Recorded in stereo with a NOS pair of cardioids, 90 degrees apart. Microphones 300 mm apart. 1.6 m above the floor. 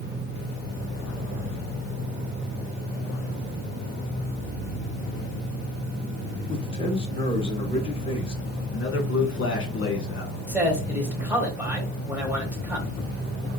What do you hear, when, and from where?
6.5 s a man speaking: 20° left, 1.6 m
8.7 s a man speaking: 45° left, 1.8 m
10.5 s a man speaking: 5° right, 1.9 m